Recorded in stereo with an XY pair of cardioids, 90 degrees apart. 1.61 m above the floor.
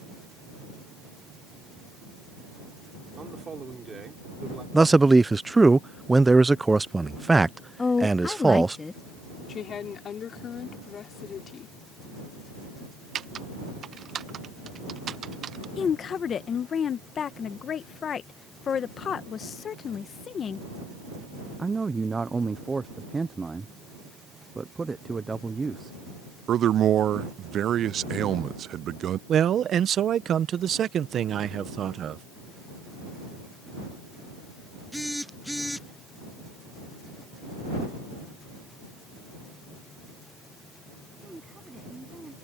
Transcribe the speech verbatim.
Thus a belief is true when there is a corresponding fact, oh, and is I false. Liked it. She had an undercurrent of acidity. He uncovered it and ran back in a great fright, for the pot was certainly singing. I know you not only forced the pantomime, but put it to a double use. Furthermore, various ailments had begun. Well, and so I come to the second thing I have thought of.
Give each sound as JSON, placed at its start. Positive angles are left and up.
{"t": 3.2, "sound": "a man speaking", "azimuth_deg": -40}
{"t": 4.7, "sound": "a man speaking", "azimuth_deg": -20}
{"t": 7.8, "sound": "a woman speaking", "azimuth_deg": 35}
{"t": 9.5, "sound": "a woman speaking", "azimuth_deg": 65}
{"t": 13.2, "sound": "typing on a keyboard", "azimuth_deg": -65}
{"t": 15.8, "sound": "a woman speaking", "azimuth_deg": 60}
{"t": 21.6, "sound": "a man speaking", "azimuth_deg": -25}
{"t": 26.5, "sound": "a man speaking", "azimuth_deg": -70}
{"t": 29.3, "sound": "a man speaking", "azimuth_deg": -65}
{"t": 34.9, "sound": "a phone buzzing", "azimuth_deg": 5}
{"t": 41.2, "sound": "a woman speaking", "azimuth_deg": -10}